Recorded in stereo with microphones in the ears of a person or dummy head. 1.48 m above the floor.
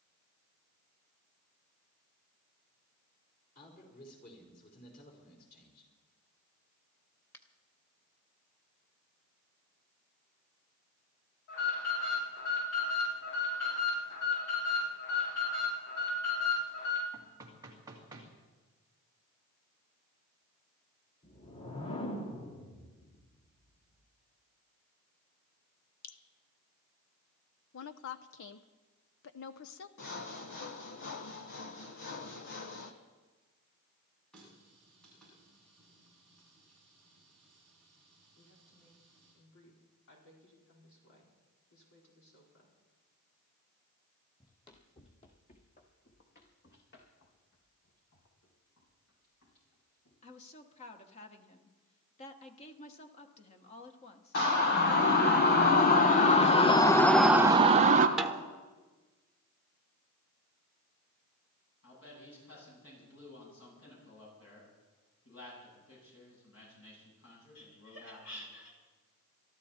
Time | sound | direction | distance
3.5 | a man speaking | 45° left (ahead or behind) | 4 m
7.3 | a finger snap | 15° left (ahead or behind) | 1.0 m
11.5 | an alarm | 75° left (ahead or behind) | 9.5 m
17.1 | knocking | 20° right (ahead or behind) | 2 m
21.2 | a whoosh | 30° left (ahead or behind) | 1.7 m
26.0 | dripping | 80° left | 0.8 m
27.7 | a woman speaking | 75° left (ahead or behind) | 0.8 m
30.0 | sawing | 65° left (ahead or behind) | 1.2 m
34.3 | a running tap | 5° left (ahead or behind) | 7.5 m
38.4 | a woman speaking | 80° left | 4.5 m
44.4 | running footsteps | 20° left (ahead or behind) | 2.5 m
50.2 | a woman speaking | 35° left (ahead or behind) | 1.2 m
54.3 | a siren | 60° left (ahead or behind) | 2.5 m
58.2 | a snare drum | 5° right (ahead or behind) | 0.9 m
61.8 | a man speaking | 75° left (ahead or behind) | 9.5 m
67.5 | laughter | 70° left (ahead or behind) | 6.5 m